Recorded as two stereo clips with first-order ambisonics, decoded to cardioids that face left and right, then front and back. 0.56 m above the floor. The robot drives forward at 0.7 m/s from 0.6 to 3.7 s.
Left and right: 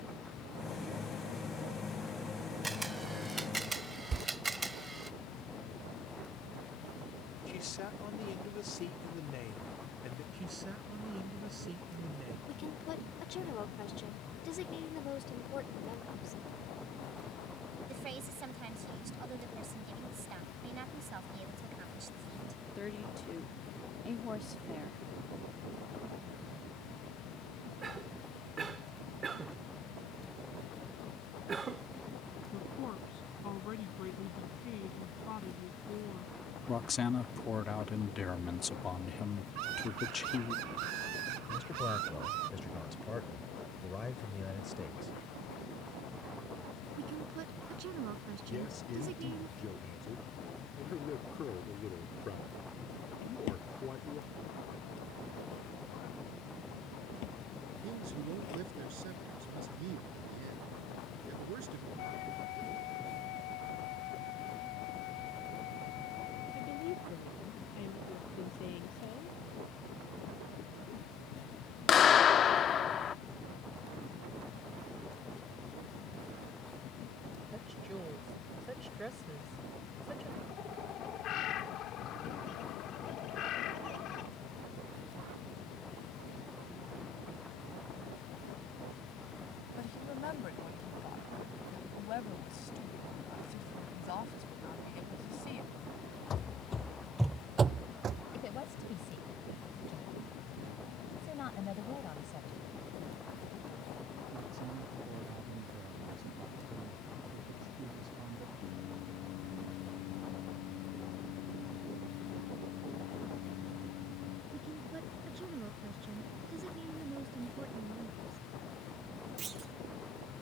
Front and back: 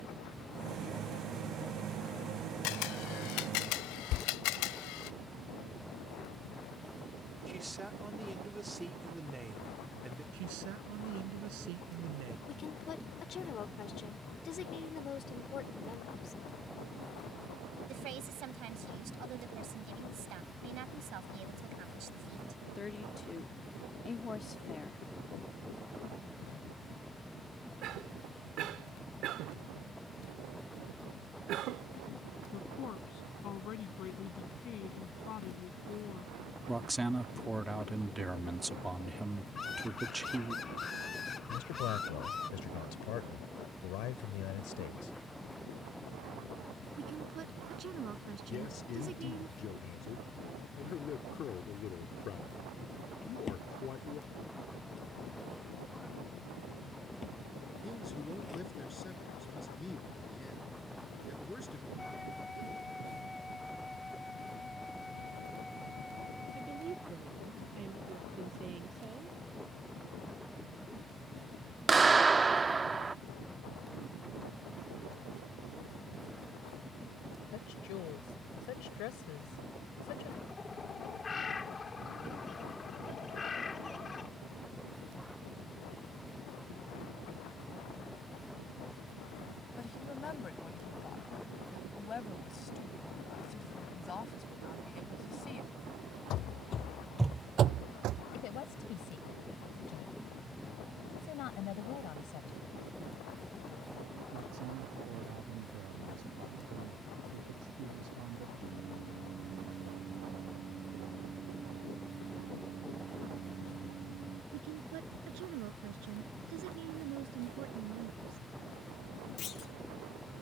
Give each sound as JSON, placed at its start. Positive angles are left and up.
{"t": 2.6, "sound": "a camera shutter", "azimuth_deg": -10}
{"t": 4.1, "sound": "a door slam", "azimuth_deg": -25}
{"t": 7.5, "sound": "a man speaking", "azimuth_deg": 100}
{"t": 10.3, "sound": "a man speaking", "azimuth_deg": -165}
{"t": 12.5, "sound": "a woman speaking", "azimuth_deg": 50}
{"t": 17.9, "sound": "a woman speaking", "azimuth_deg": -145}
{"t": 22.8, "sound": "a woman speaking", "azimuth_deg": 50}
{"t": 27.8, "sound": "a cough", "azimuth_deg": -155}
{"t": 32.5, "sound": "a woman speaking", "azimuth_deg": 50}
{"t": 36.7, "sound": "a man speaking", "azimuth_deg": 110}
{"t": 39.5, "sound": "laughter", "azimuth_deg": -70}
{"t": 41.5, "sound": "a man speaking", "azimuth_deg": 20}
{"t": 47.0, "sound": "a woman speaking", "azimuth_deg": -120}
{"t": 48.5, "sound": "a man speaking", "azimuth_deg": 40}
{"t": 53.2, "sound": "a drawer", "azimuth_deg": 75}
{"t": 57.8, "sound": "a man speaking", "azimuth_deg": -80}
{"t": 62.0, "sound": "a flute", "azimuth_deg": 80}
{"t": 66.5, "sound": "a woman speaking", "azimuth_deg": 115}
{"t": 71.9, "sound": "a clap", "azimuth_deg": 120}
{"t": 77.5, "sound": "a woman speaking", "azimuth_deg": -10}
{"t": 80.5, "sound": "a bird", "azimuth_deg": 65}
{"t": 89.8, "sound": "a woman speaking", "azimuth_deg": 65}
{"t": 96.3, "sound": "running footsteps", "azimuth_deg": 35}
{"t": 98.3, "sound": "a woman speaking", "azimuth_deg": 35}
{"t": 104.3, "sound": "a man speaking", "azimuth_deg": -145}
{"t": 108.6, "sound": "singing", "azimuth_deg": 120}
{"t": 114.5, "sound": "a woman speaking", "azimuth_deg": -160}
{"t": 119.4, "sound": "a clunk", "azimuth_deg": -40}